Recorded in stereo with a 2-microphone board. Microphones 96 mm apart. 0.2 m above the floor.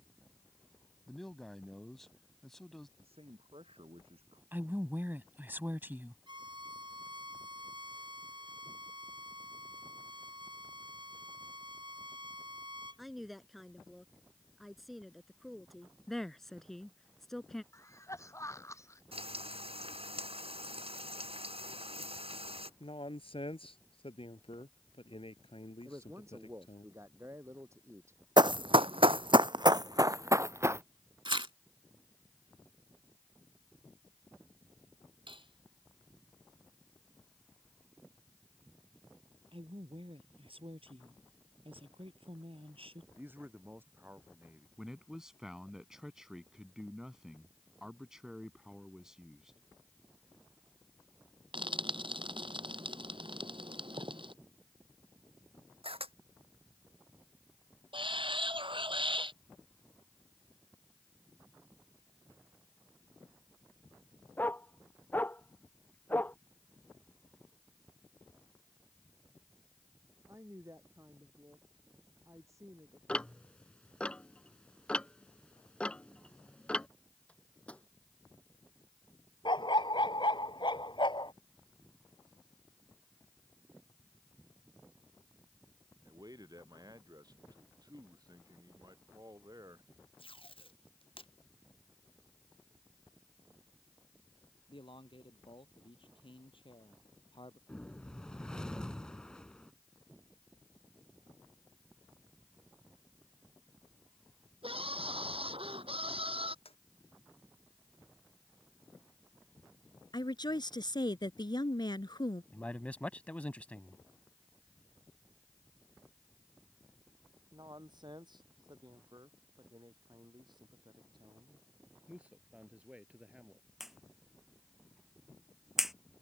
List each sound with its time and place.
1.1 s a man speaking: 5° left (ahead or behind)
3.0 s a man speaking: 85° right
4.5 s a woman speaking: 20° right (ahead or behind)
6.3 s a violin: 55° right (ahead or behind)
13.0 s a woman speaking: centre (ahead or behind)
16.1 s a woman speaking: 5° left (ahead or behind)
17.7 s a cough: 30° left (ahead or behind)
19.1 s frying: 80° right
22.8 s a man speaking: 70° left (ahead or behind)
25.9 s a man speaking: 30° right (ahead or behind)
28.4 s running footsteps: 50° right (ahead or behind); by 30.8 s 25° right (ahead or behind)
31.2 s tearing paper: 60° right (ahead or behind)
35.3 s cutlery clinking: 60° right (ahead or behind)
39.5 s a woman speaking: 70° right (ahead or behind)
43.2 s a man speaking: 20° right (ahead or behind)
44.8 s a man speaking: 5° right (ahead or behind)
51.5 s frying: 60° right (ahead or behind)
55.8 s a camera shutter: 85° right
57.9 s a shout: 60° right (ahead or behind)
64.4 s a dog barking: 20° left (ahead or behind)
70.3 s a woman speaking: 30° right (ahead or behind)
73.1 s ticking: 10° left (ahead or behind)
77.3 s a microwave: 15° left (ahead or behind)
79.5 s a dog barking: 55° left (ahead or behind)
86.0 s a man speaking: 45° right (ahead or behind)
90.2 s tape being pulled: 65° left (ahead or behind)
94.7 s a man speaking: 60° left (ahead or behind)
97.7 s a whoosh: 10° left (ahead or behind)
104.6 s a scream: 75° right (ahead or behind)
106.7 s a squeak: 85° left
110.1 s a woman speaking: 50° left (ahead or behind)
112.5 s a man speaking: 15° left (ahead or behind)
117.5 s a man speaking: 50° right (ahead or behind)
122.1 s a man speaking: 15° right (ahead or behind)
123.8 s a clap: 5° right (ahead or behind)